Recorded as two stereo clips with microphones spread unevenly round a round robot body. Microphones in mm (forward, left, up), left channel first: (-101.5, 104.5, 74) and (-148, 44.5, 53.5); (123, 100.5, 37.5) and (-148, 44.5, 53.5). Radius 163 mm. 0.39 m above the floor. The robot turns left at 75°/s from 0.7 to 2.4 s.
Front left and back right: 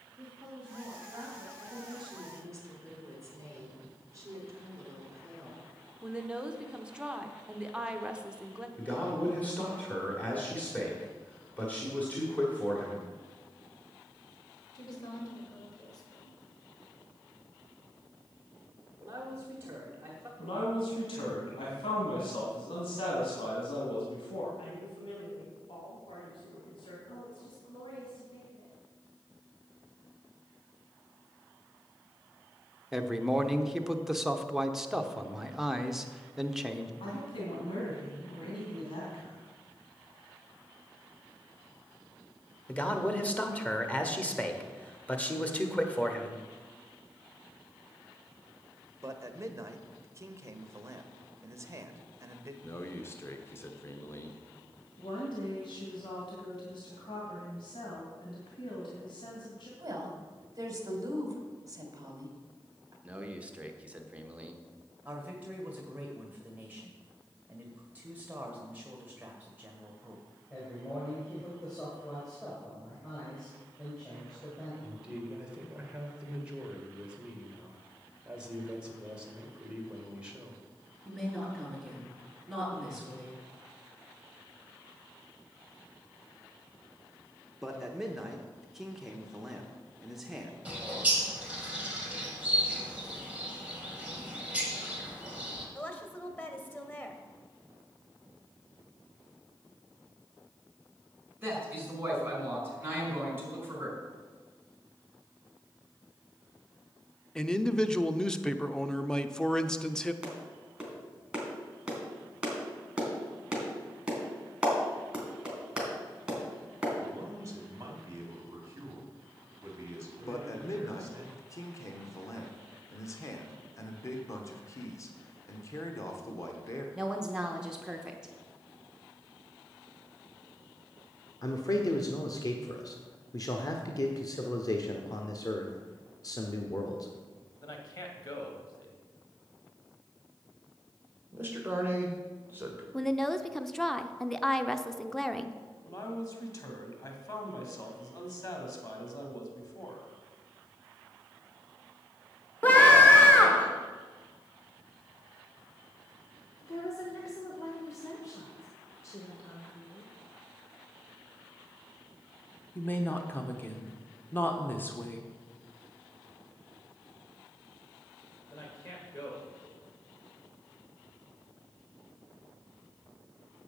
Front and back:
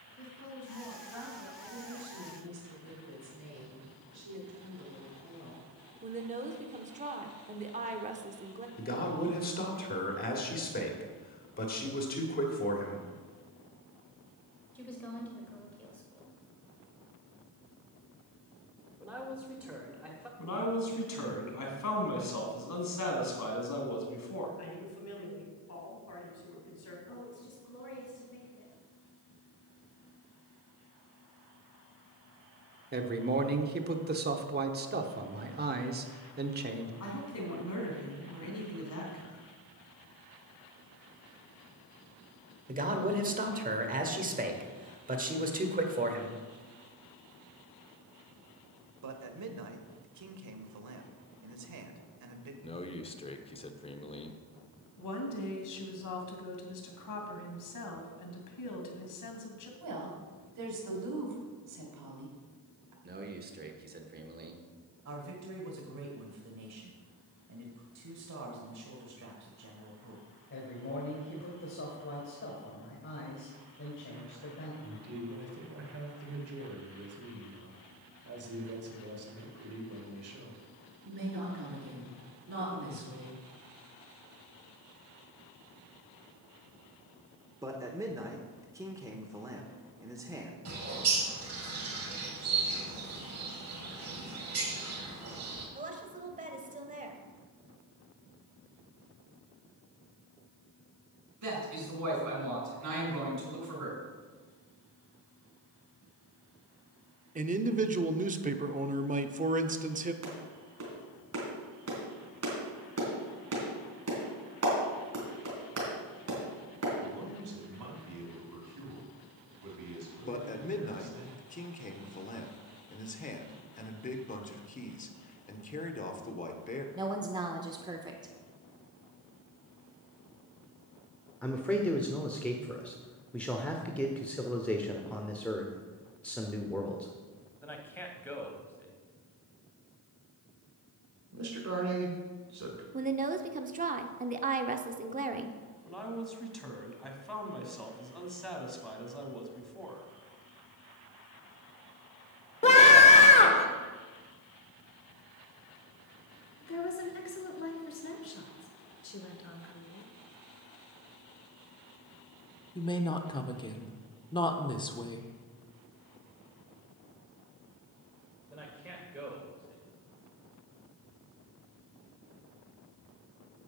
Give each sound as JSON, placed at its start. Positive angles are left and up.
{"t": 0.2, "sound": "a woman speaking", "azimuth_deg": -50, "distance_m": 2.5}
{"t": 1.6, "sound": "a woman speaking", "azimuth_deg": -120, "distance_m": 5.0}
{"t": 6.0, "sound": "a woman speaking", "azimuth_deg": -125, "distance_m": 1.0}
{"t": 8.8, "sound": "a man speaking", "azimuth_deg": -30, "distance_m": 1.8}
{"t": 14.8, "sound": "a woman speaking", "azimuth_deg": 95, "distance_m": 2.0}
{"t": 19.0, "sound": "a man speaking", "azimuth_deg": -80, "distance_m": 1.2}
{"t": 20.4, "sound": "a man speaking", "azimuth_deg": 35, "distance_m": 3.0}
{"t": 24.6, "sound": "a man speaking", "azimuth_deg": 35, "distance_m": 4.0}
{"t": 27.1, "sound": "a woman speaking", "azimuth_deg": 50, "distance_m": 4.0}
{"t": 32.9, "sound": "a man speaking", "azimuth_deg": -175, "distance_m": 1.1}
{"t": 37.0, "sound": "a woman speaking", "azimuth_deg": 45, "distance_m": 3.0}
{"t": 42.7, "sound": "a man speaking", "azimuth_deg": 135, "distance_m": 1.7}
{"t": 49.0, "sound": "a man speaking", "azimuth_deg": -165, "distance_m": 1.5}
{"t": 52.6, "sound": "a man speaking", "azimuth_deg": 0, "distance_m": 0.9}
{"t": 55.0, "sound": "a woman speaking", "azimuth_deg": 10, "distance_m": 2.5}
{"t": 59.8, "sound": "a woman speaking", "azimuth_deg": -165, "distance_m": 3.5}
{"t": 63.0, "sound": "a man speaking", "azimuth_deg": -140, "distance_m": 1.3}
{"t": 65.0, "sound": "a man speaking", "azimuth_deg": 170, "distance_m": 1.7}
{"t": 70.5, "sound": "a man speaking", "azimuth_deg": -25, "distance_m": 2.5}
{"t": 74.8, "sound": "a man speaking", "azimuth_deg": 170, "distance_m": 2.0}
{"t": 81.0, "sound": "a woman speaking", "azimuth_deg": 145, "distance_m": 5.5}
{"t": 87.6, "sound": "a man speaking", "azimuth_deg": -95, "distance_m": 0.9}
{"t": 90.7, "sound": "a bird", "azimuth_deg": 160, "distance_m": 5.5}
{"t": 95.8, "sound": "a woman speaking", "azimuth_deg": 130, "distance_m": 2.0}
{"t": 101.4, "sound": "a man speaking", "azimuth_deg": 170, "distance_m": 5.0}
{"t": 107.3, "sound": "a man speaking", "azimuth_deg": 160, "distance_m": 0.8}
{"t": 110.2, "sound": "a clap", "azimuth_deg": 155, "distance_m": 4.0}
{"t": 117.0, "sound": "a man speaking", "azimuth_deg": -175, "distance_m": 3.5}
{"t": 120.3, "sound": "a man speaking", "azimuth_deg": 10, "distance_m": 1.1}
{"t": 127.0, "sound": "a woman speaking", "azimuth_deg": -100, "distance_m": 0.8}
{"t": 131.4, "sound": "a man speaking", "azimuth_deg": 90, "distance_m": 1.1}
{"t": 137.6, "sound": "a man speaking", "azimuth_deg": 95, "distance_m": 2.0}
{"t": 141.3, "sound": "a man speaking", "azimuth_deg": -175, "distance_m": 1.9}
{"t": 142.9, "sound": "a woman speaking", "azimuth_deg": 170, "distance_m": 0.8}
{"t": 145.8, "sound": "a man speaking", "azimuth_deg": 100, "distance_m": 2.5}
{"t": 152.6, "sound": "a scream", "azimuth_deg": -30, "distance_m": 1.3}
{"t": 156.6, "sound": "a woman speaking", "azimuth_deg": -10, "distance_m": 1.2}
{"t": 162.8, "sound": "a woman speaking", "azimuth_deg": -15, "distance_m": 0.9}
{"t": 168.5, "sound": "a man speaking", "azimuth_deg": 110, "distance_m": 2.0}